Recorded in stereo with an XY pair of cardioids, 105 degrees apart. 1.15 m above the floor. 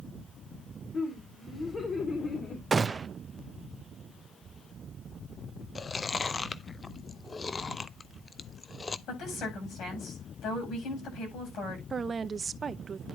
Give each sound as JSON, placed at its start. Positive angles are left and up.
{"t": 0.9, "sound": "laughter", "azimuth_deg": 30, "distance_m": 3.0}
{"t": 2.7, "sound": "a gunshot", "azimuth_deg": -30, "distance_m": 0.7}
{"t": 5.8, "sound": "chewing", "azimuth_deg": 25, "distance_m": 0.6}
{"t": 9.1, "sound": "a woman speaking", "azimuth_deg": 65, "distance_m": 8.5}
{"t": 11.9, "sound": "a woman speaking", "azimuth_deg": -40, "distance_m": 0.6}